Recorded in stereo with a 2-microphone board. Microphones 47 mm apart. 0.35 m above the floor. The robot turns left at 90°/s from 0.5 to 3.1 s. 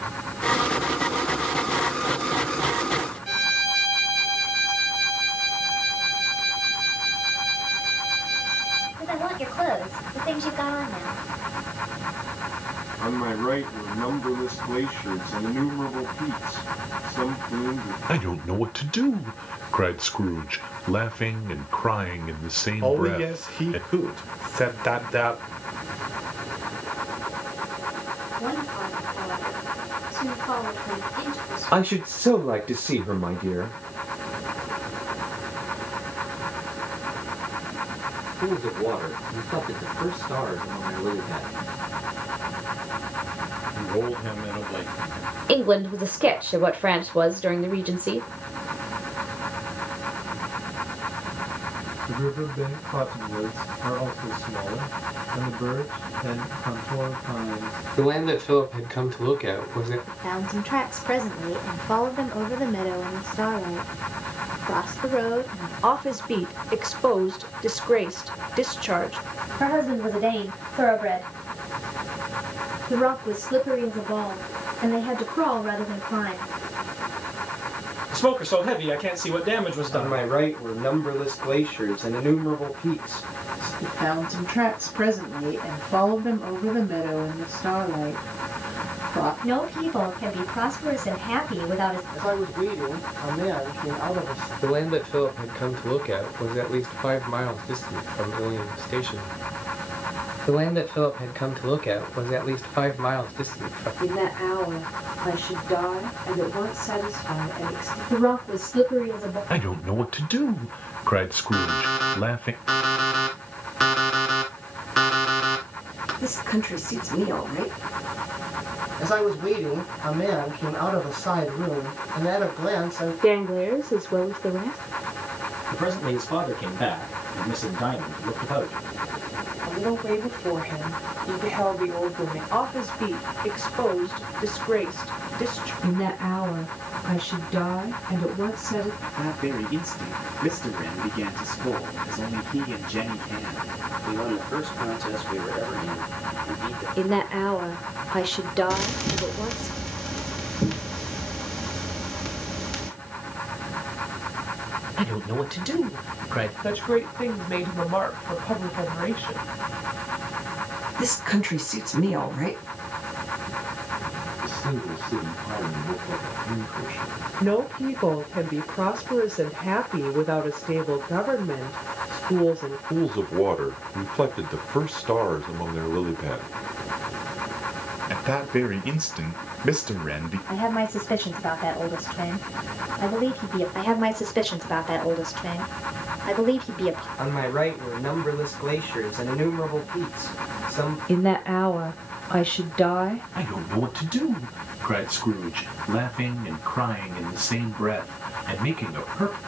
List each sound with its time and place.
3.3 s a violin: 5° right (ahead or behind), 3.5 m
9.0 s a woman speaking: 25° left (ahead or behind), 2 m
13.0 s a man speaking: 60° left (ahead or behind), 3.5 m
18.1 s a man speaking: 20° left (ahead or behind), 0.8 m
22.8 s a man speaking: 15° right (ahead or behind), 1.1 m
28.4 s a woman speaking: 65° left (ahead or behind), 3.5 m
31.7 s a man speaking: 35° right (ahead or behind), 1.3 m
38.4 s a man speaking: 25° right (ahead or behind), 4.5 m
43.7 s a man speaking: 15° left (ahead or behind), 2 m
45.5 s a woman speaking: 35° right (ahead or behind), 1.0 m
52.1 s a man speaking: 60° right (ahead or behind), 3.5 m
58.0 s a man speaking: 15° left (ahead or behind), 2.5 m
60.1 s a woman speaking: 25° left (ahead or behind), 1.0 m
65.8 s a woman speaking: 15° right (ahead or behind), 1.0 m
69.6 s a woman speaking: 40° right (ahead or behind), 2.5 m
72.9 s a woman speaking: 40° right (ahead or behind), 4 m
78.1 s a man speaking: centre (ahead or behind), 1.8 m
79.9 s a man speaking: 30° left (ahead or behind), 1.7 m
83.8 s a woman speaking: 35° right (ahead or behind), 4 m
89.4 s a woman speaking: 5° left (ahead or behind), 4 m
92.1 s a man speaking: 25° right (ahead or behind), 3 m
94.6 s a man speaking: 20° left (ahead or behind), 1.0 m
100.5 s a man speaking: 35° left (ahead or behind), 1.5 m
104.0 s a woman speaking: 70° left (ahead or behind), 2.5 m
108.1 s a woman speaking: 10° right (ahead or behind), 2.5 m
109.5 s a man speaking: 35° left (ahead or behind), 1.0 m
111.5 s an alarm clock: 5° left (ahead or behind), 2.5 m
116.2 s a woman speaking: 70° left (ahead or behind), 3 m
119.0 s a man speaking: 10° right (ahead or behind), 5 m
123.2 s a woman speaking: 15° right (ahead or behind), 0.8 m
125.7 s a man speaking: 5° right (ahead or behind), 2.5 m
129.7 s a woman speaking: 10° right (ahead or behind), 1.7 m
132.5 s a woman speaking: 20° left (ahead or behind), 1.8 m
135.8 s a woman speaking: 5° right (ahead or behind), 4.5 m
139.0 s a man speaking: 35° right (ahead or behind), 4 m
144.1 s a man speaking: 10° right (ahead or behind), 4.5 m
147.0 s a woman speaking: 5° right (ahead or behind), 0.8 m
148.7 s a thud: 10° left (ahead or behind), 1.7 m
155.0 s a man speaking: 10° right (ahead or behind), 1.5 m
156.6 s a woman speaking: 35° left (ahead or behind), 1.8 m
161.0 s a woman speaking: 10° right (ahead or behind), 3 m
164.4 s a man speaking: 25° right (ahead or behind), 3 m
167.4 s a woman speaking: 20° right (ahead or behind), 0.9 m
172.9 s a man speaking: 15° right (ahead or behind), 1.1 m
178.1 s a man speaking: 25° right (ahead or behind), 1.2 m
180.5 s a woman speaking: 55° left (ahead or behind), 1.9 m
183.8 s a woman speaking: centre (ahead or behind), 1.4 m
187.2 s a man speaking: 45° left (ahead or behind), 3 m
191.1 s a woman speaking: 25° left (ahead or behind), 1.7 m
193.3 s a man speaking: 25° right (ahead or behind), 3 m